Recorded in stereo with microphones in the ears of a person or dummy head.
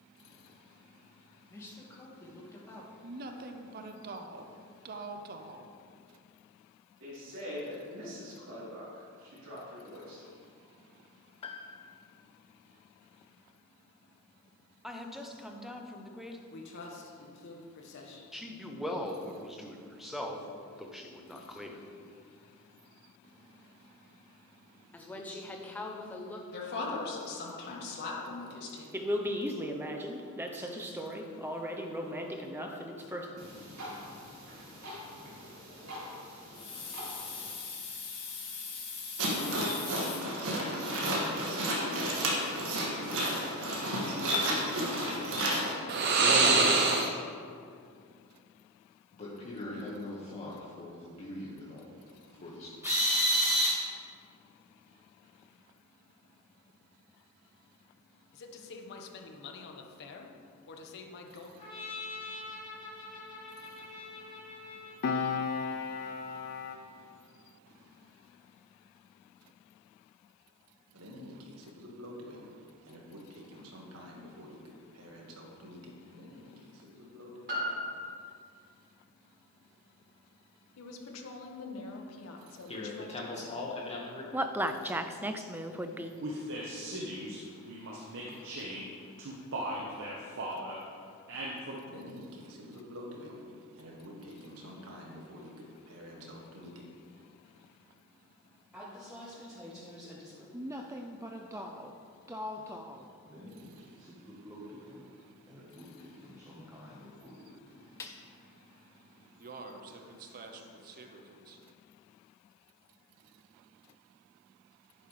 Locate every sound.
1.5 s a man speaking: 25° left (ahead or behind), 2 m
3.0 s a woman speaking: 40° right (ahead or behind), 1.0 m
7.0 s a woman speaking: 75° right (ahead or behind), 4 m
11.4 s a piano: 25° left (ahead or behind), 0.5 m
14.8 s a woman speaking: 5° left (ahead or behind), 1.0 m
16.5 s a man speaking: 50° left (ahead or behind), 1.5 m
18.3 s a man speaking: 10° right (ahead or behind), 0.6 m
24.9 s a woman speaking: 5° left (ahead or behind), 0.7 m
26.5 s a woman speaking: 65° left (ahead or behind), 3 m
28.9 s a man speaking: 5° right (ahead or behind), 0.8 m
33.4 s ticking: 85° right, 3.5 m
36.5 s a hiss: 40° left (ahead or behind), 4 m
39.2 s a rattle: 75° right (ahead or behind), 2.0 m
45.9 s snoring: 50° right (ahead or behind), 0.7 m
49.1 s a man speaking: 40° left (ahead or behind), 1.6 m
52.8 s a drill: 20° right (ahead or behind), 1.8 m
58.3 s a man speaking: 65° left (ahead or behind), 1.3 m
61.6 s a trumpet: 30° left (ahead or behind), 4 m
65.0 s a piano: 45° left (ahead or behind), 0.6 m
70.9 s a man speaking: 70° right (ahead or behind), 1.9 m
76.1 s a man speaking: 60° right (ahead or behind), 2 m
77.5 s a piano: 40° right (ahead or behind), 2.5 m
80.8 s a woman speaking: 90° left, 1.5 m
82.7 s a man speaking: 25° left (ahead or behind), 1.7 m
84.3 s a woman speaking: 20° right (ahead or behind), 0.5 m
86.2 s a man speaking: 75° right (ahead or behind), 1.2 m
91.8 s a man speaking: 65° right (ahead or behind), 2 m
98.7 s a woman speaking: centre (ahead or behind), 2 m
100.5 s a woman speaking: 5° right (ahead or behind), 0.5 m
103.2 s a man speaking: 25° right (ahead or behind), 1.3 m
108.0 s a snare drum: 25° left (ahead or behind), 0.8 m
109.4 s a man speaking: 40° right (ahead or behind), 1.2 m